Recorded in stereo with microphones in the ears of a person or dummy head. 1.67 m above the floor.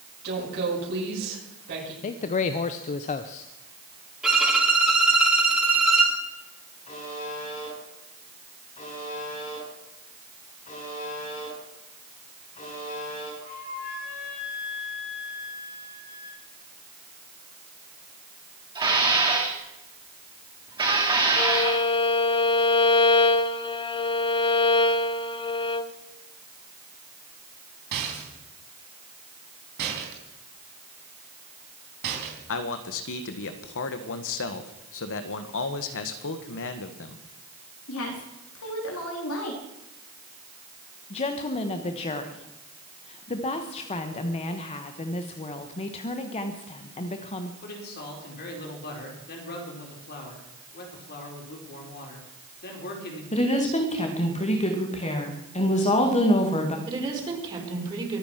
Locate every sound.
0.2 s a woman speaking: 60° right (ahead or behind), 9.5 m
2.0 s a man speaking: 40° left (ahead or behind), 0.8 m
4.2 s a violin: 5° right (ahead or behind), 4.5 m
6.9 s a buzzer: 35° left (ahead or behind), 7 m
13.4 s a flute: 60° left (ahead or behind), 10 m
18.8 s dishes clattering: 25° right (ahead or behind), 2.5 m
21.4 s a violin: 20° left (ahead or behind), 0.6 m
27.9 s a rattle: 60° right (ahead or behind), 3.5 m
32.5 s a man speaking: 65° left (ahead or behind), 1.6 m
37.9 s a woman speaking: 70° left (ahead or behind), 4 m
41.1 s a woman speaking: 30° left (ahead or behind), 1.2 m
47.6 s a man speaking: 55° left (ahead or behind), 5.5 m
53.3 s a woman speaking: 30° left (ahead or behind), 2.5 m
56.9 s a woman speaking: 25° right (ahead or behind), 5.5 m